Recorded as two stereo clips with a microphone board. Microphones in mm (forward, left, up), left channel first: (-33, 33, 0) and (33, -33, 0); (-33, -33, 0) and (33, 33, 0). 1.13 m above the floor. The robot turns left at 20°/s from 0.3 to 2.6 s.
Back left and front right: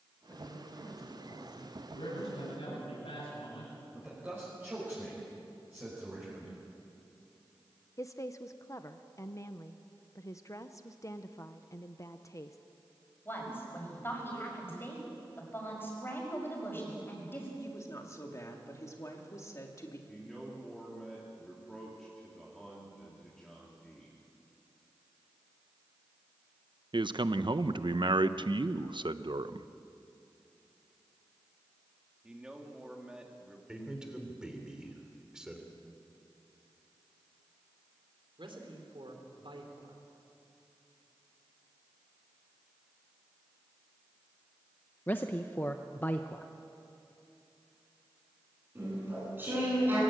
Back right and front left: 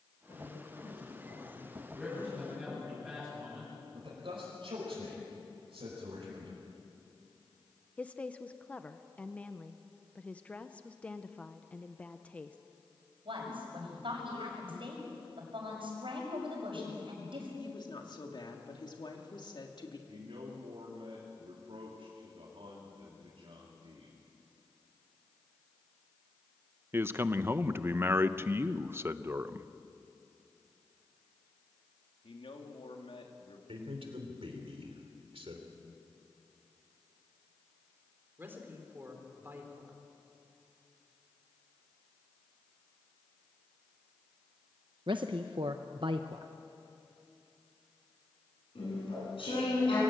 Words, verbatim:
Rivers have helped me pass moments. "The dust chokes me," said Zoe Trent. His face was clever and manly, but his dress was dandified and in bad taste. Once, when he thought he had them safe, the fawn sprang over the bushes and dis- He was not so bad, but his wife was said to be He no more met reproach to the hunt than to John P. "He is coming home to be married to you," said Durham. He no more met reproach. "Take me to the baby," he said. Recipe for Vitello. Recipe for Vaikua. Sharing and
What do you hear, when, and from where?
0.3 s a man speaking: 155° right, 7 m; by 2.9 s 160° left, 7 m
1.9 s a man speaking: 140° left, 8.5 m; by 3.8 s 125° left, 8.5 m
3.9 s a man speaking: 25° left, 5.5 m
8.0 s a woman speaking: 160° left, 0.8 m
13.2 s a woman speaking: 70° left, 6 m
17.6 s a woman speaking: 170° right, 2.5 m
20.1 s a man speaking: 50° left, 3 m
26.9 s a man speaking: 20° right, 0.7 m
32.2 s a man speaking: 125° right, 2.5 m
33.7 s a man speaking: 35° left, 3 m
38.4 s a man speaking: 20° right, 3.5 m
45.1 s a man speaking: 65° left, 0.7 m
48.8 s chewing: 115° right, 10 m